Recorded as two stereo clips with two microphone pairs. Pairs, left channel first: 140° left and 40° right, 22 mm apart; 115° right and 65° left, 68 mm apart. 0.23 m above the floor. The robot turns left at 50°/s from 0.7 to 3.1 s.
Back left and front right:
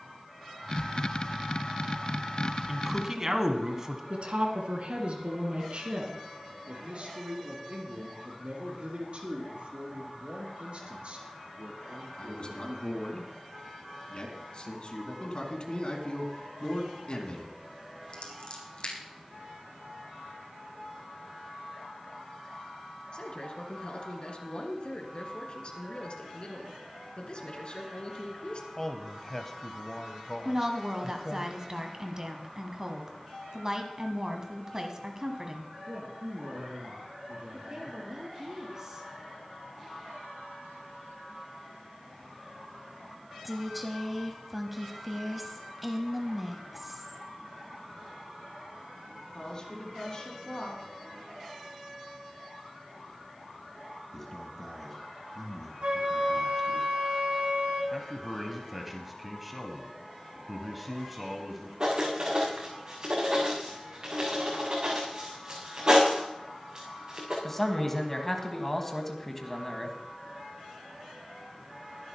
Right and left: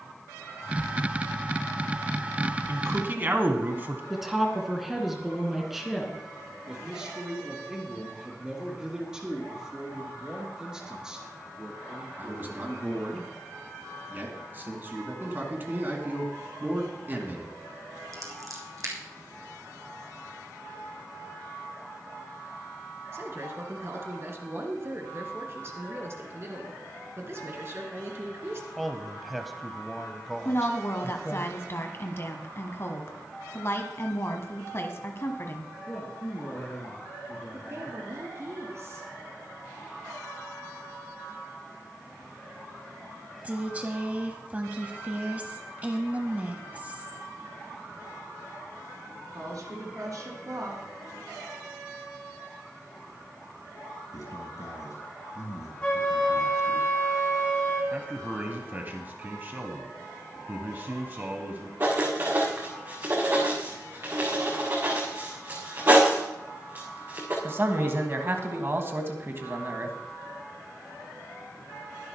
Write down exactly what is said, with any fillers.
In cooking arrowroot for The top of her head is below my chin. The history of England had never hitherto afforded one instance where any I was not bored, yet since you have been talking to me, I feel more animated. Senators were compelled to invest one third of their fortunes in real estate in Italy, but this measure served only to increase. All of them passed through the water When gods all the world and outside is dark and damp and cold, the light and warmth of the place are comforting. What do you mean? There were no geese. D J Funky Fierce in the mix. College student past your prop. With dark eyes, you knew what happened next. After her as affections came Selwyn, who he soon saw was the For some reason, there have to be all sorts of creatures on the earth.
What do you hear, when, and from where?
2.7 s a man speaking: 40° left, 1.6 m; by 4.0 s 20° left, 1.6 m
4.1 s a woman speaking: 20° right, 2.5 m
6.7 s a man speaking: 10° right, 4 m
12.2 s a man speaking: 115° left, 2.5 m
18.1 s scissors: 100° left, 3 m
23.1 s a man speaking: 110° left, 3 m
28.8 s a man speaking: 160° left, 0.9 m
30.4 s a woman speaking: 85° right, 1.3 m
35.9 s a man speaking: 45° right, 3.5 m
37.5 s a woman speaking: 30° left, 5 m
43.4 s a woman speaking: 50° left, 1.0 m
49.3 s a woman speaking: 90° left, 4 m
54.1 s a man speaking: 135° right, 4.5 m
55.8 s a flute: 40° right, 5 m
57.9 s a man speaking: 50° left, 1.3 m
61.8 s writing: 10° left, 3.5 m
67.4 s a man speaking: 75° left, 1.8 m